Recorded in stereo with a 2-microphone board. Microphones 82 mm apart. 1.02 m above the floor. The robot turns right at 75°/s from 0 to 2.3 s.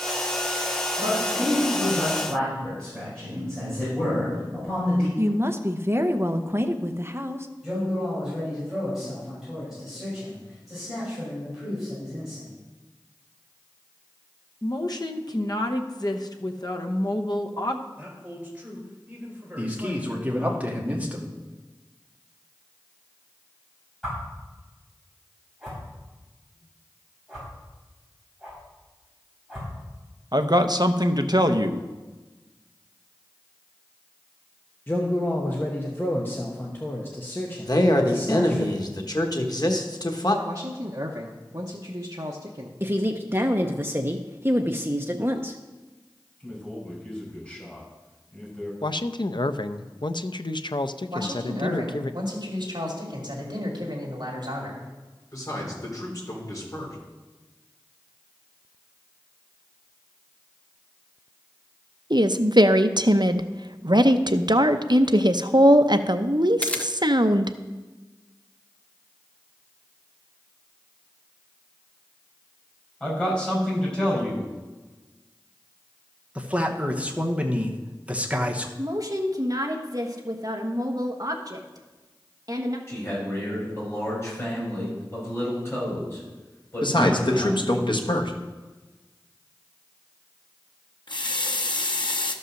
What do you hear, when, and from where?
1.0 s a man speaking: 95° right, 5 m; by 5.1 s 5° left, 5 m
5.2 s a woman speaking: 30° right (ahead or behind), 0.7 m
7.6 s a man speaking: 5° right (ahead or behind), 6.5 m
14.6 s a woman speaking: 50° left (ahead or behind), 1.0 m
18.0 s a man speaking: 15° right (ahead or behind), 4 m
19.6 s a man speaking: 15° right (ahead or behind), 2 m
24.0 s a whoosh: centre (ahead or behind), 6 m
30.3 s a man speaking: 55° right (ahead or behind), 0.7 m
34.9 s a man speaking: 25° left (ahead or behind), 1.1 m
37.7 s a man speaking: 50° left (ahead or behind), 1.2 m
40.5 s a man speaking: 50° right (ahead or behind), 0.9 m
42.8 s a woman speaking: 30° right (ahead or behind), 0.5 m
46.4 s a man speaking: 15° left (ahead or behind), 4.5 m
48.8 s a man speaking: 65° left (ahead or behind), 0.5 m
51.1 s a man speaking: 65° right (ahead or behind), 2.5 m
55.3 s a man speaking: 45° left (ahead or behind), 3 m
62.1 s a woman speaking: 60° right (ahead or behind), 0.5 m
66.6 s a camera shutter: 15° left (ahead or behind), 0.7 m
73.0 s a man speaking: 10° left (ahead or behind), 4.5 m
76.3 s a man speaking: 15° right (ahead or behind), 1.1 m
78.8 s a woman speaking: 45° right (ahead or behind), 1.3 m
82.9 s a man speaking: 30° left (ahead or behind), 6 m
86.8 s a man speaking: 70° left (ahead or behind), 1.2 m
91.1 s a running tap: 65° left (ahead or behind), 0.9 m